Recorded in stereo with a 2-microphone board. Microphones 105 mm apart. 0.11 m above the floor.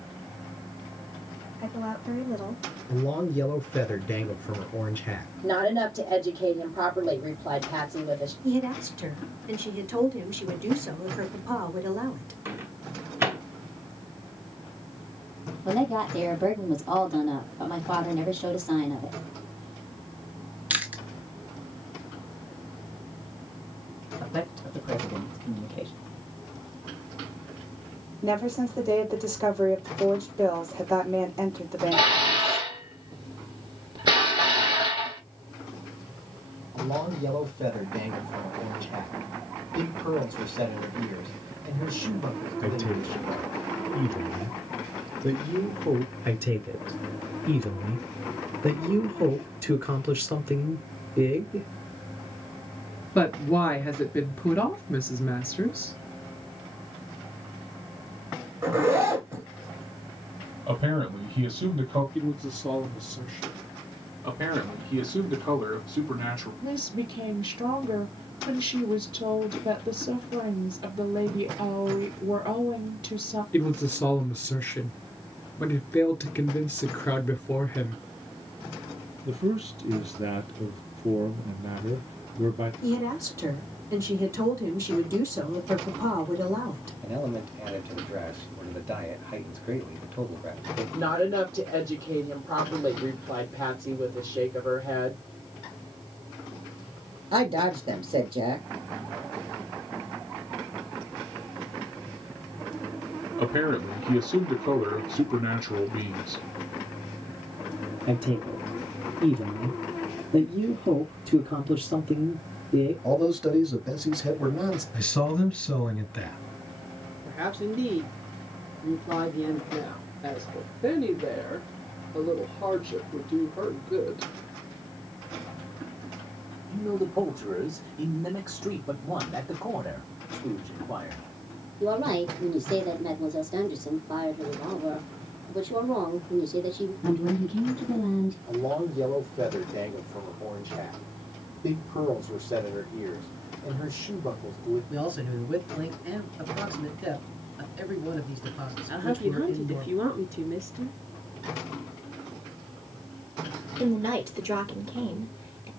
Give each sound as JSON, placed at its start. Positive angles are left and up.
{"t": 1.6, "sound": "a woman speaking", "side_deg": -20, "distance_m": 2.5}
{"t": 2.9, "sound": "a man speaking", "side_deg": 15, "distance_m": 1.4}
{"t": 5.4, "sound": "a woman speaking", "side_deg": -25, "distance_m": 4.0}
{"t": 8.4, "sound": "a woman speaking", "side_deg": -30, "distance_m": 1.4}
{"t": 12.4, "sound": "a microwave", "side_deg": -25, "distance_m": 1.0}
{"t": 15.7, "sound": "a woman speaking", "side_deg": -10, "distance_m": 3.5}
{"t": 20.7, "sound": "chewing", "side_deg": -15, "distance_m": 0.5}
{"t": 24.2, "sound": "a man speaking", "side_deg": -5, "distance_m": 4.0}
{"t": 28.2, "sound": "a woman speaking", "side_deg": -30, "distance_m": 3.5}
{"t": 31.9, "sound": "dishes clattering", "side_deg": -45, "distance_m": 1.3}
{"t": 36.7, "sound": "a man speaking", "side_deg": -35, "distance_m": 3.5}
{"t": 42.6, "sound": "a man speaking", "side_deg": -30, "distance_m": 1.2}
{"t": 46.2, "sound": "a man speaking", "side_deg": -25, "distance_m": 1.3}
{"t": 53.1, "sound": "a woman speaking", "side_deg": 15, "distance_m": 1.4}
{"t": 58.6, "sound": "a zipper", "side_deg": -25, "distance_m": 1.8}
{"t": 60.7, "sound": "a man speaking", "side_deg": -55, "distance_m": 2.5}
{"t": 62.1, "sound": "a man speaking", "side_deg": 0, "distance_m": 3.0}
{"t": 64.2, "sound": "a man speaking", "side_deg": -30, "distance_m": 2.5}
{"t": 66.6, "sound": "a woman speaking", "side_deg": -40, "distance_m": 2.0}
{"t": 73.5, "sound": "a man speaking", "side_deg": 15, "distance_m": 1.4}
{"t": 79.2, "sound": "a man speaking", "side_deg": -35, "distance_m": 1.7}
{"t": 82.8, "sound": "a woman speaking", "side_deg": -25, "distance_m": 3.5}
{"t": 87.0, "sound": "a man speaking", "side_deg": -20, "distance_m": 3.0}
{"t": 90.9, "sound": "a woman speaking", "side_deg": -30, "distance_m": 3.5}
{"t": 97.3, "sound": "a woman speaking", "side_deg": -50, "distance_m": 1.8}
{"t": 103.4, "sound": "a man speaking", "side_deg": -40, "distance_m": 1.4}
{"t": 108.1, "sound": "a man speaking", "side_deg": -45, "distance_m": 2.0}
{"t": 113.0, "sound": "a man speaking", "side_deg": -5, "distance_m": 1.6}
{"t": 114.9, "sound": "a man speaking", "side_deg": 10, "distance_m": 1.1}
{"t": 117.2, "sound": "a man speaking", "side_deg": -20, "distance_m": 1.7}
{"t": 119.7, "sound": "a woman speaking", "side_deg": 0, "distance_m": 3.5}
{"t": 126.7, "sound": "a man speaking", "side_deg": -30, "distance_m": 3.5}
{"t": 131.8, "sound": "a woman speaking", "side_deg": -35, "distance_m": 1.8}
{"t": 137.0, "sound": "a woman speaking", "side_deg": -5, "distance_m": 2.5}
{"t": 138.5, "sound": "a man speaking", "side_deg": -35, "distance_m": 3.5}
{"t": 144.9, "sound": "a man speaking", "side_deg": -15, "distance_m": 1.1}
{"t": 148.9, "sound": "a woman speaking", "side_deg": -30, "distance_m": 1.3}
{"t": 153.8, "sound": "a woman speaking", "side_deg": -30, "distance_m": 2.5}